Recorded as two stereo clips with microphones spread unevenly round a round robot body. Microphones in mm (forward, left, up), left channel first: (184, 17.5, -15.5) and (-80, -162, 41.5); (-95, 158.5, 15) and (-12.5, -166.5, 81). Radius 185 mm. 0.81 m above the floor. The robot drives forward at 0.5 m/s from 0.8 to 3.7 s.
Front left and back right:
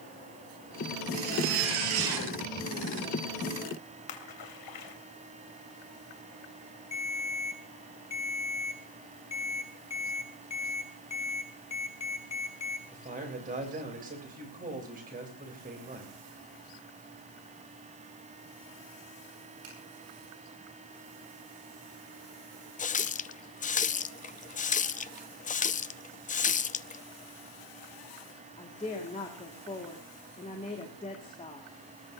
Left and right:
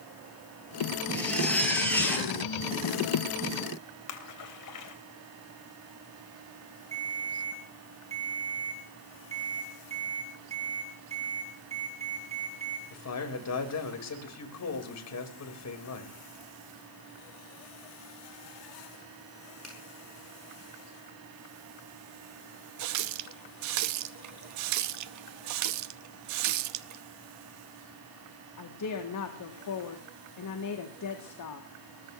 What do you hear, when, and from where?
1.1 s a zipper: 170° right, 4 m
4.1 s a splash: 65° left, 2.5 m
6.9 s a ringtone: 5° right, 5 m
12.9 s a man speaking: 145° left, 3.5 m
19.6 s a finger snap: 170° right, 9 m
22.8 s a running tap: 30° right, 0.6 m
28.6 s a woman speaking: 105° left, 2.0 m